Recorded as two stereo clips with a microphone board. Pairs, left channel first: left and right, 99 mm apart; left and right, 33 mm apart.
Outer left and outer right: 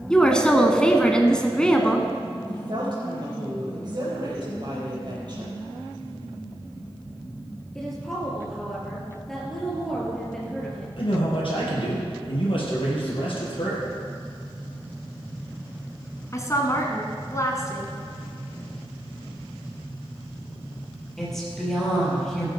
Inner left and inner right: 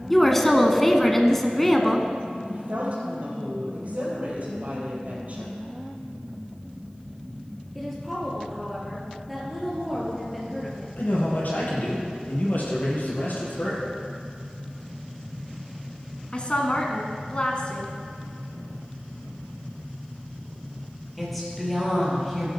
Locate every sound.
0.1 s a woman speaking: 10° left (ahead or behind), 1.2 m
2.5 s a woman speaking: 50° right (ahead or behind), 5 m
7.8 s a woman speaking: 5° left (ahead or behind), 4 m
11.0 s a man speaking: 60° left (ahead or behind), 4.5 m
16.3 s a woman speaking: 30° left (ahead or behind), 1.7 m
21.2 s a woman speaking: 5° left (ahead or behind), 5 m